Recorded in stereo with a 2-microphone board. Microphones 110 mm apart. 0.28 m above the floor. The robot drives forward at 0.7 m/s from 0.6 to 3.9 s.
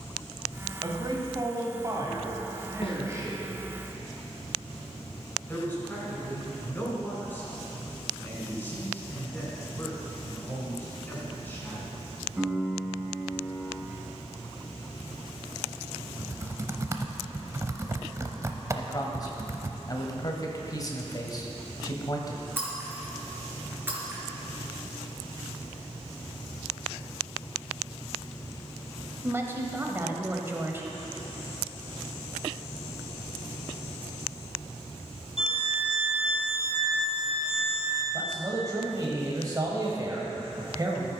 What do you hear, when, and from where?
0.8 s a man speaking: 35° right (ahead or behind), 1.9 m; by 3.5 s 25° right (ahead or behind), 3 m
2.8 s a snare drum: 55° left (ahead or behind), 1.5 m; by 3.0 s 50° left (ahead or behind), 1.6 m
5.5 s a man speaking: 15° left (ahead or behind), 3 m
12.4 s a piano: 15° right (ahead or behind), 2.5 m
16.2 s typing on a keyboard: 25° right (ahead or behind), 0.7 m
18.7 s a man speaking: 35° left (ahead or behind), 1.4 m
22.6 s breaking glass: 15° right (ahead or behind), 3 m
29.2 s a woman speaking: 20° right (ahead or behind), 1.1 m
35.4 s a violin: 50° left (ahead or behind), 2.5 m
38.1 s a man speaking: 35° right (ahead or behind), 1.2 m